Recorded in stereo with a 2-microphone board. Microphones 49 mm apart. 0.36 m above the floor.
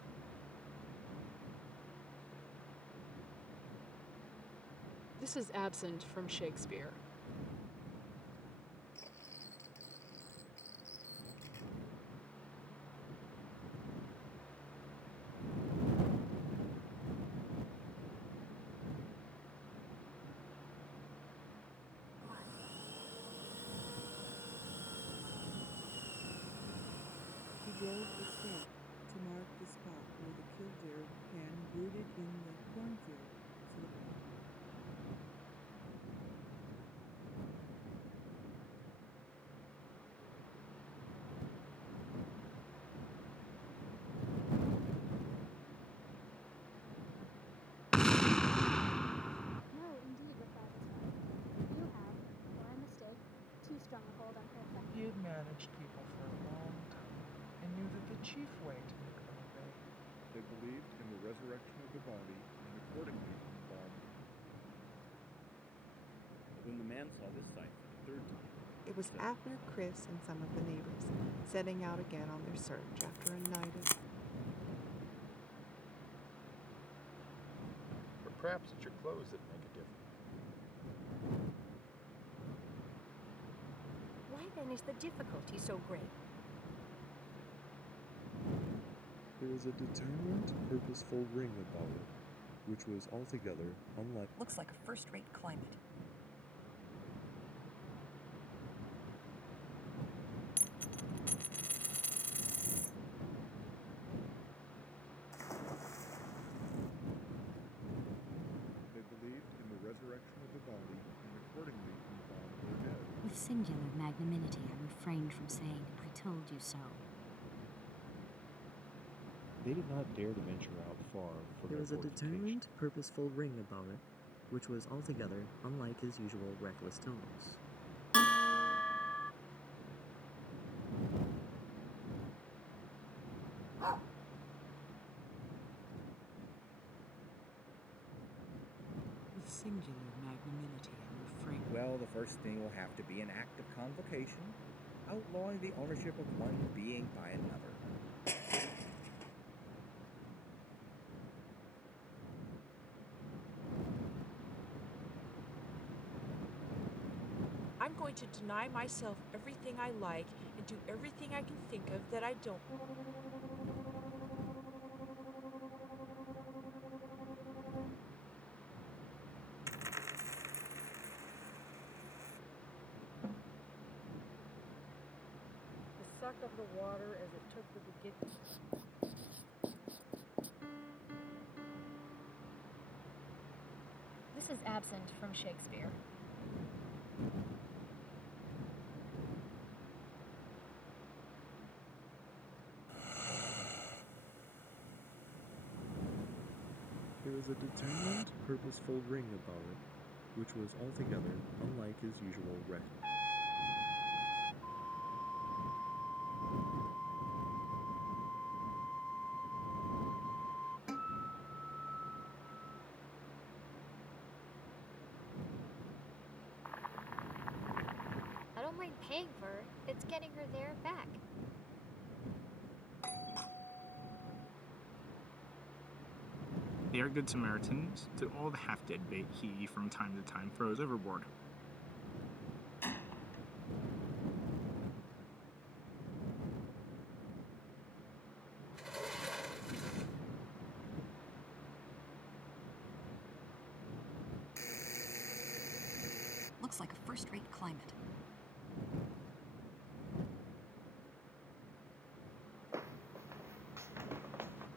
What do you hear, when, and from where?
5.2 s a woman speaking: 10° right (ahead or behind)
8.9 s cutlery clinking: 65° left (ahead or behind)
22.2 s sawing: 55° right (ahead or behind)
27.7 s a woman speaking: 50° left (ahead or behind)
47.9 s an explosion: 15° left (ahead or behind)
49.7 s a woman speaking: 85° left
54.9 s a woman speaking: 25° right (ahead or behind)
60.3 s a man speaking: 50° right (ahead or behind)
66.6 s a man speaking: 35° left (ahead or behind)
68.9 s a woman speaking: 15° left (ahead or behind)
73.0 s tape being pulled: 50° left (ahead or behind)
78.2 s a man speaking: 20° left (ahead or behind)
84.3 s a woman speaking: 25° right (ahead or behind)
89.4 s a man speaking: 80° left
94.4 s a woman speaking: 45° right (ahead or behind)
100.6 s a dropped coin: 40° left (ahead or behind)
105.3 s a splash: 90° left
108.9 s a man speaking: 70° left (ahead or behind)
113.2 s a woman speaking: 5° left (ahead or behind)
119.6 s a man speaking: 30° right (ahead or behind)
121.7 s a man speaking: 70° left (ahead or behind)
128.1 s a bell: 25° left (ahead or behind)
133.8 s a dog barking: 85° right
139.3 s a woman speaking: 5° right (ahead or behind)
141.7 s a man speaking: 50° left (ahead or behind)
148.3 s crushing: 55° left (ahead or behind)
157.8 s a woman speaking: 15° left (ahead or behind)
162.7 s a violin: 75° left (ahead or behind)
169.7 s a dropped coin: 85° right
173.2 s a snare drum: 50° right (ahead or behind)
176.0 s a woman speaking: 35° left (ahead or behind)
178.2 s writing: 30° right (ahead or behind)
180.6 s a piano: 40° right (ahead or behind)
184.3 s a woman speaking: 35° left (ahead or behind)
192.9 s snoring: 55° left (ahead or behind)
197.2 s a man speaking: 45° right (ahead or behind)
203.0 s a trumpet: 45° right (ahead or behind)
204.6 s a flute: 25° left (ahead or behind)
210.9 s a guitar: 10° right (ahead or behind)
216.7 s boiling: 35° left (ahead or behind)
218.6 s a woman speaking: 10° right (ahead or behind)
223.0 s a doorbell: 45° left (ahead or behind)
226.9 s a man speaking: 5° right (ahead or behind)
232.8 s a gunshot: 45° left (ahead or behind)
238.7 s a sliding door: 10° right (ahead or behind)
244.6 s a buzzer: 70° left (ahead or behind)
246.6 s a woman speaking: 5° right (ahead or behind)
252.7 s footsteps: 80° right; by 254.7 s 45° right (ahead or behind)